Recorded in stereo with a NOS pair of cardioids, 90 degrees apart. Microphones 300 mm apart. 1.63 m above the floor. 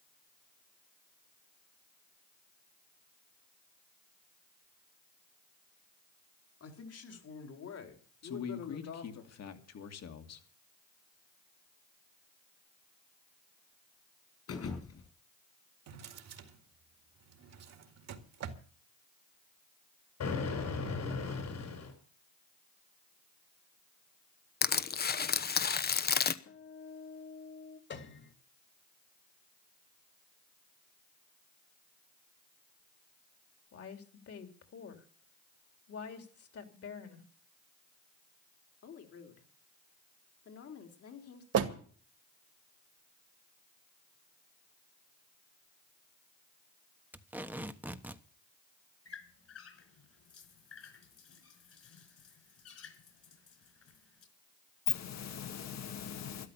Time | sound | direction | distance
6.6 | a man speaking | 55° left | 4.5 m
8.2 | a man speaking | 60° left | 2.5 m
14.5 | a thud | 55° left | 5.5 m
15.9 | a drawer | 70° right | 2 m
20.2 | an explosion | 65° left | 8.5 m
24.6 | crushing | 35° left | 1.0 m
26.4 | a guitar | 55° left | 3 m
27.9 | a piano | 40° left | 2.5 m
33.7 | a woman speaking | 55° left | 3.5 m
38.8 | a woman speaking | 55° left | 3 m
41.5 | a door slam | 55° right | 1.9 m
47.1 | tape being pulled | 5° right | 1.1 m
49.0 | a squeak | 55° left | 4.5 m
54.9 | a hiss | 70° left | 1.9 m